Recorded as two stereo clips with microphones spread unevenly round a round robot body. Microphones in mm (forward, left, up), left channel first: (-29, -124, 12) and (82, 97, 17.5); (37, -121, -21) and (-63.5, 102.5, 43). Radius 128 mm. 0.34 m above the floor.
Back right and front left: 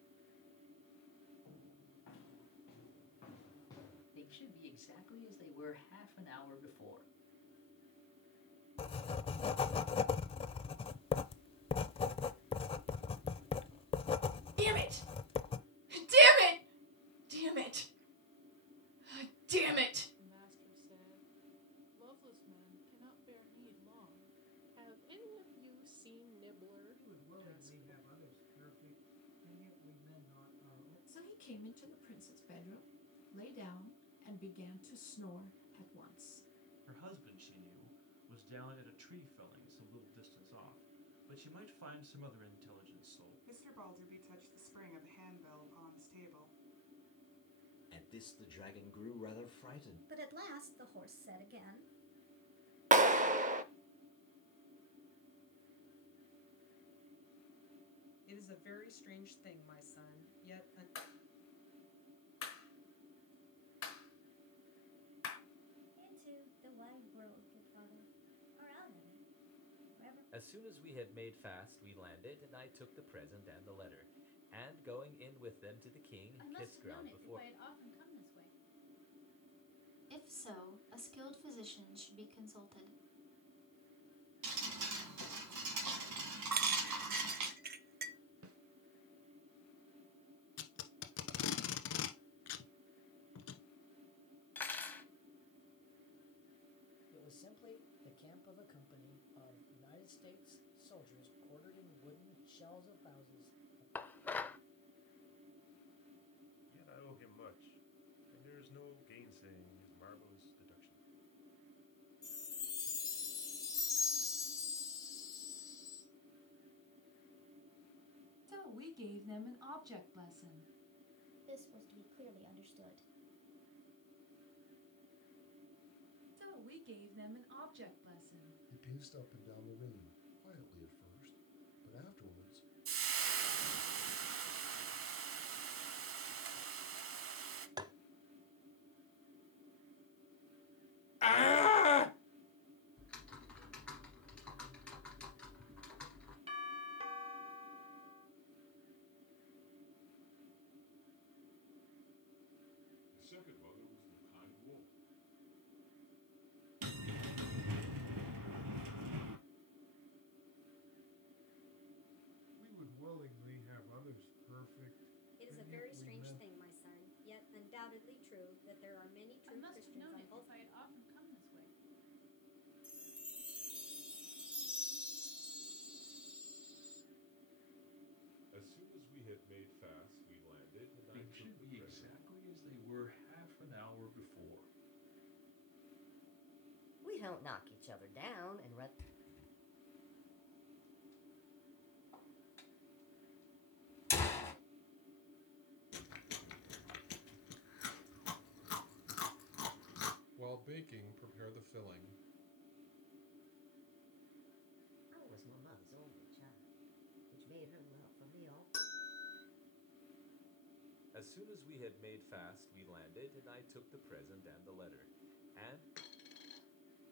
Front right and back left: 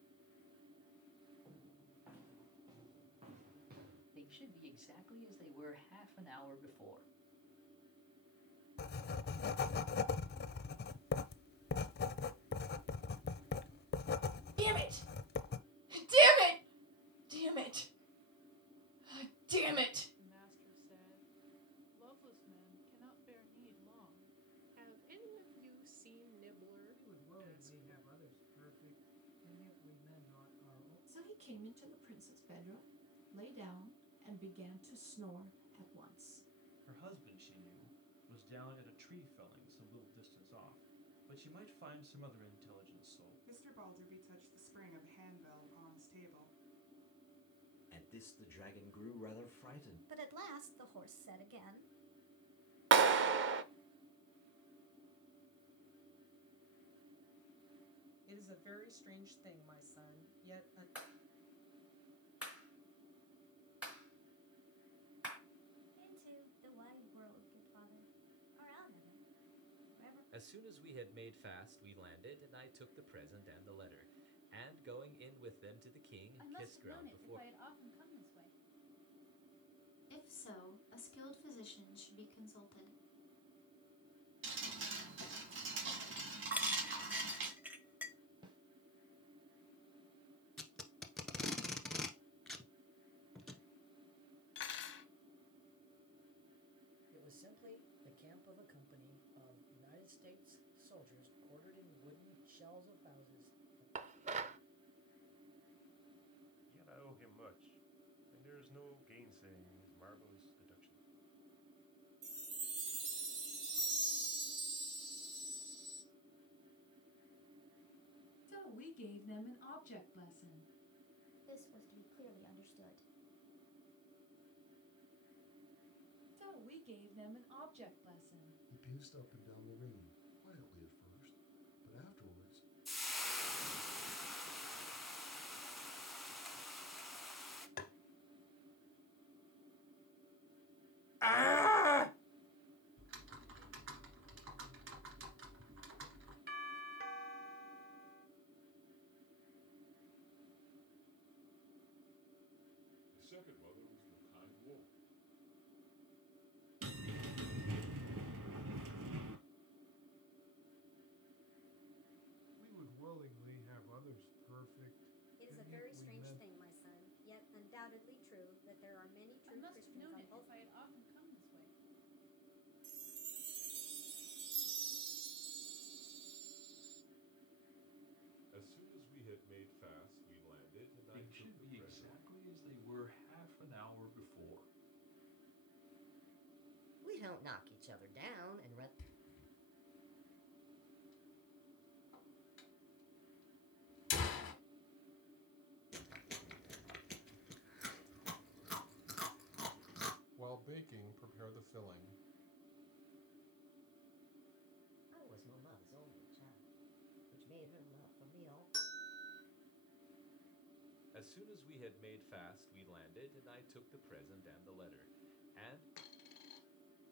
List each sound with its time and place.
1.4 s footsteps: 160° right, 4 m; by 4.0 s 155° left, 2 m
4.2 s a man speaking: 150° right, 2.5 m
8.8 s writing: 55° right, 0.6 m
14.6 s a shout: 35° left, 1.8 m
20.2 s a woman speaking: 5° left, 1.5 m
24.8 s a woman speaking: 90° left, 0.9 m
26.9 s a man speaking: 20° left, 3.5 m
31.1 s a woman speaking: 175° right, 4.5 m
36.9 s a man speaking: 60° left, 1.9 m
43.5 s a woman speaking: 65° left, 2.5 m
47.9 s a man speaking: 80° right, 1.5 m
50.1 s a woman speaking: 110° left, 1.6 m
52.9 s a clap: 90° left, 0.7 m
58.3 s a woman speaking: 160° right, 1.7 m
61.0 s a clap: 155° right, 4.5 m
66.0 s a woman speaking: 120° left, 2 m
70.3 s a man speaking: 140° left, 1.2 m
76.4 s a woman speaking: 160° right, 2.5 m
80.1 s a woman speaking: 5° right, 3.5 m
84.4 s dripping: 65° left, 2.5 m
86.5 s a clink: 20° left, 0.7 m
88.4 s a snare drum: 35° left, 0.9 m
90.6 s tape being pulled: 155° right, 1.0 m
94.5 s cutlery clinking: 35° right, 1.2 m
97.1 s a man speaking: 175° left, 2.0 m
104.0 s dishes clattering: 175° left, 0.5 m
106.7 s a man speaking: 145° right, 1.4 m
112.2 s a chime: 165° left, 3 m
118.5 s a woman speaking: 10° right, 3.5 m
121.5 s a woman speaking: straight ahead, 2.5 m
126.4 s a woman speaking: 45° left, 1.7 m
128.7 s a man speaking: 75° right, 1.6 m
132.8 s frying: 25° left, 0.7 m
137.8 s tapping: 10° right, 0.6 m
141.2 s a shout: 95° right, 1.0 m
143.0 s typing on a keyboard: 155° left, 1.8 m
146.5 s a doorbell: 90° left, 1.3 m
153.1 s a man speaking: 175° left, 5 m
156.8 s a bell: 75° left, 1.3 m
162.6 s a man speaking: 85° left, 1.6 m
165.4 s a woman speaking: 85° right, 1.2 m
169.5 s a woman speaking: 55° left, 2.0 m
172.8 s a chime: 145° left, 0.8 m
178.5 s a man speaking: 65° left, 1.6 m
181.1 s a man speaking: 105° left, 2.5 m
187.0 s a woman speaking: 165° left, 1.3 m
189.0 s a door slam: 40° right, 1.8 m
195.9 s chewing: 155° right, 2 m
200.4 s a man speaking: 30° left, 1.4 m
205.1 s a woman speaking: 40° left, 1.0 m
208.7 s a bell: 165° left, 4 m
211.1 s a man speaking: 5° right, 1.2 m
216.0 s a dropped coin: 75° right, 1.4 m